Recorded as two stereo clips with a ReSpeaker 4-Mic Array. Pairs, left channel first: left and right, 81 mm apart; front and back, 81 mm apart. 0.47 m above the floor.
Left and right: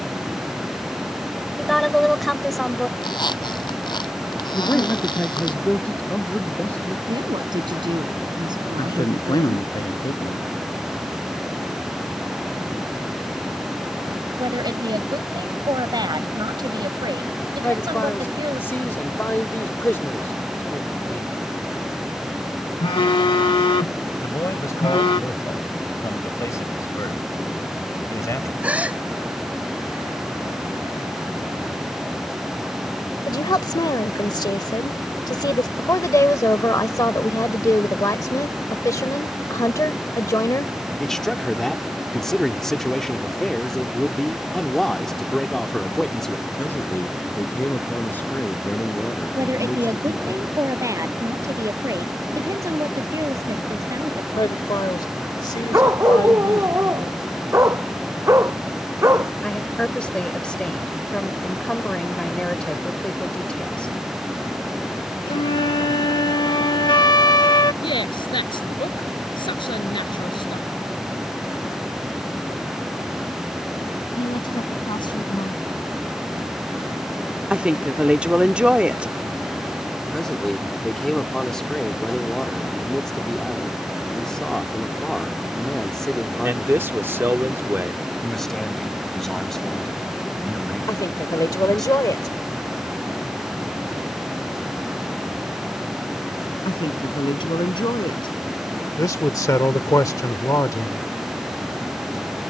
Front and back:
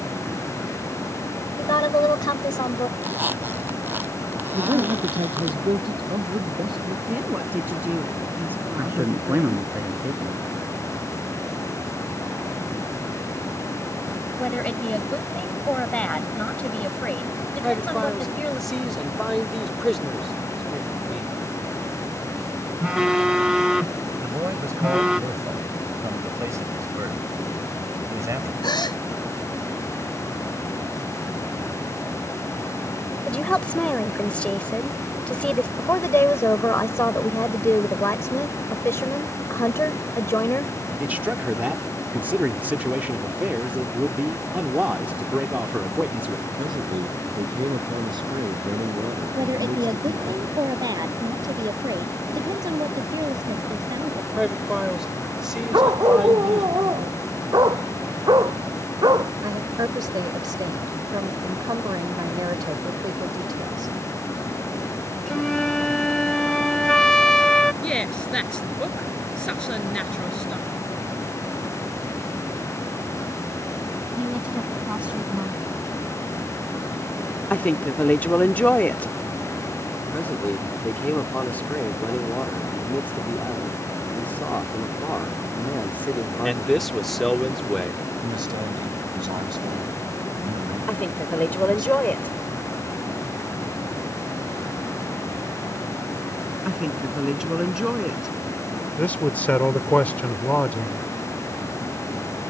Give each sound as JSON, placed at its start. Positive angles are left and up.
{"t": 1.6, "sound": "a woman speaking", "azimuth_deg": 0}
{"t": 3.0, "sound": "a squeak", "azimuth_deg": 115}
{"t": 4.5, "sound": "a man speaking", "azimuth_deg": 165}
{"t": 7.1, "sound": "a woman speaking", "azimuth_deg": -115}
{"t": 8.8, "sound": "a man speaking", "azimuth_deg": 120}
{"t": 14.4, "sound": "a woman speaking", "azimuth_deg": -70}
{"t": 17.6, "sound": "a man speaking", "azimuth_deg": 80}
{"t": 22.8, "sound": "a phone buzzing", "azimuth_deg": 100}
{"t": 24.2, "sound": "a man speaking", "azimuth_deg": 135}
{"t": 28.6, "sound": "a gasp", "azimuth_deg": -20}
{"t": 33.3, "sound": "a woman speaking", "azimuth_deg": 70}
{"t": 35.8, "sound": "a woman speaking", "azimuth_deg": 50}
{"t": 41.0, "sound": "a man speaking", "azimuth_deg": 165}
{"t": 46.6, "sound": "a man speaking", "azimuth_deg": 155}
{"t": 49.4, "sound": "a woman speaking", "azimuth_deg": -140}
{"t": 54.4, "sound": "a man speaking", "azimuth_deg": 100}
{"t": 55.7, "sound": "a dog barking", "azimuth_deg": -145}
{"t": 59.4, "sound": "a woman speaking", "azimuth_deg": 165}
{"t": 65.3, "sound": "a flute", "azimuth_deg": 80}
{"t": 67.8, "sound": "a woman speaking", "azimuth_deg": 80}
{"t": 74.2, "sound": "a woman speaking", "azimuth_deg": 105}
{"t": 77.5, "sound": "a woman speaking", "azimuth_deg": -35}
{"t": 80.1, "sound": "a man speaking", "azimuth_deg": 15}
{"t": 86.4, "sound": "a man speaking", "azimuth_deg": -80}
{"t": 88.2, "sound": "a man speaking", "azimuth_deg": 175}
{"t": 90.9, "sound": "a woman speaking", "azimuth_deg": 60}
{"t": 96.7, "sound": "a woman speaking", "azimuth_deg": 100}
{"t": 99.0, "sound": "a man speaking", "azimuth_deg": 65}